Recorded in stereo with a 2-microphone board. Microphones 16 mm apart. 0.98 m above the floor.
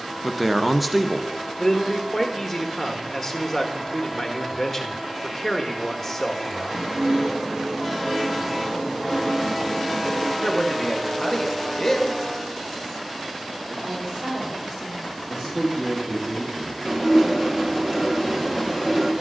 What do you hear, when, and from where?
0.2 s a man speaking: centre (ahead or behind), 0.6 m
1.6 s a man speaking: 20° left (ahead or behind), 1.1 m
6.7 s dishes clattering: 85° right, 1.9 m
10.4 s a man speaking: 20° left (ahead or behind), 1.1 m
13.7 s a woman speaking: 55° right (ahead or behind), 2.5 m
15.3 s a man speaking: 35° right (ahead or behind), 2 m
16.9 s dishes clattering: 25° right (ahead or behind), 1.3 m